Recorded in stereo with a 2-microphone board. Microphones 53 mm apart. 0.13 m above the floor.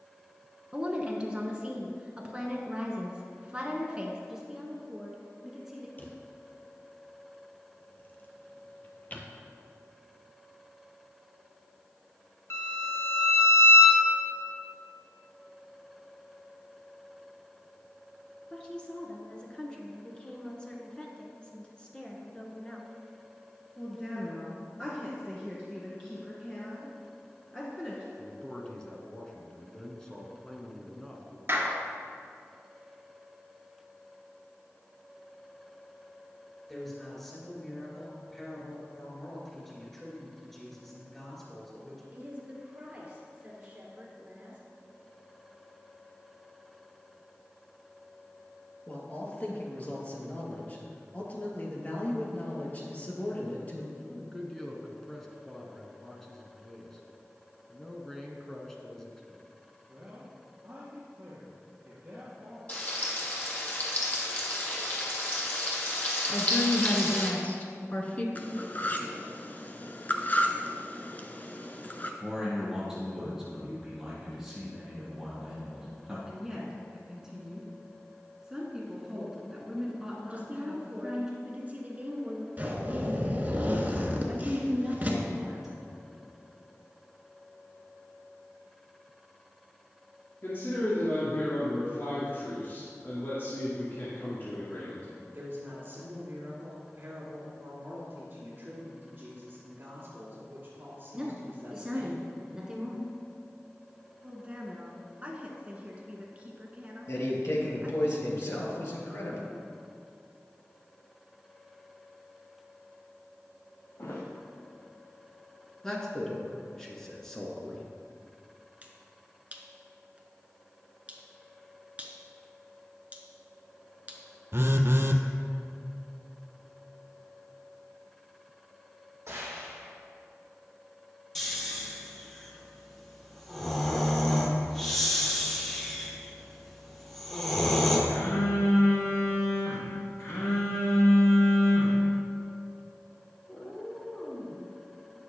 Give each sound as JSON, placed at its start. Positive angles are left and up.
{"t": 0.7, "sound": "a woman speaking", "side_deg": -20, "distance_m": 1.1}
{"t": 4.3, "sound": "a woman speaking", "side_deg": -10, "distance_m": 1.6}
{"t": 6.0, "sound": "a drawer", "side_deg": 30, "distance_m": 1.3}
{"t": 12.5, "sound": "a violin", "side_deg": 60, "distance_m": 0.7}
{"t": 18.5, "sound": "a woman speaking", "side_deg": 20, "distance_m": 1.3}
{"t": 23.8, "sound": "a woman speaking", "side_deg": 15, "distance_m": 1.4}
{"t": 28.2, "sound": "a man speaking", "side_deg": 15, "distance_m": 1.1}
{"t": 31.5, "sound": "a clap", "side_deg": -50, "distance_m": 1.6}
{"t": 36.7, "sound": "a woman speaking", "side_deg": 5, "distance_m": 2.5}
{"t": 42.1, "sound": "a woman speaking", "side_deg": -25, "distance_m": 3.0}
{"t": 48.9, "sound": "a man speaking", "side_deg": 30, "distance_m": 2.5}
{"t": 53.9, "sound": "a man speaking", "side_deg": 10, "distance_m": 1.1}
{"t": 59.9, "sound": "a man speaking", "side_deg": -30, "distance_m": 2.5}
{"t": 62.7, "sound": "frying", "side_deg": 30, "distance_m": 2.5}
{"t": 66.3, "sound": "a woman speaking", "side_deg": 30, "distance_m": 1.2}
{"t": 68.3, "sound": "cutlery clinking", "side_deg": 35, "distance_m": 0.8}
{"t": 72.2, "sound": "a man speaking", "side_deg": -10, "distance_m": 3.5}
{"t": 76.3, "sound": "a woman speaking", "side_deg": -10, "distance_m": 1.7}
{"t": 80.3, "sound": "a woman speaking", "side_deg": -30, "distance_m": 1.7}
{"t": 82.6, "sound": "a zipper", "side_deg": -30, "distance_m": 1.6}
{"t": 84.3, "sound": "a woman speaking", "side_deg": -10, "distance_m": 3.0}
{"t": 90.4, "sound": "a man speaking", "side_deg": 45, "distance_m": 2.5}
{"t": 95.3, "sound": "a woman speaking", "side_deg": -45, "distance_m": 3.0}
{"t": 101.1, "sound": "a woman speaking", "side_deg": -15, "distance_m": 1.2}
{"t": 104.2, "sound": "a woman speaking", "side_deg": -30, "distance_m": 1.3}
{"t": 107.1, "sound": "a man speaking", "side_deg": 60, "distance_m": 2.5}
{"t": 114.0, "sound": "a thud", "side_deg": 65, "distance_m": 2.5}
{"t": 115.8, "sound": "a man speaking", "side_deg": 10, "distance_m": 1.8}
{"t": 118.8, "sound": "a finger snap", "side_deg": -25, "distance_m": 1.1}
{"t": 124.5, "sound": "a phone buzzing", "side_deg": -50, "distance_m": 0.7}
{"t": 129.3, "sound": "a gunshot", "side_deg": -55, "distance_m": 3.5}
{"t": 131.3, "sound": "snoring", "side_deg": 10, "distance_m": 2.0}
{"t": 138.1, "sound": "a phone buzzing", "side_deg": 65, "distance_m": 3.5}
{"t": 143.5, "sound": "a cat meowing", "side_deg": 40, "distance_m": 3.0}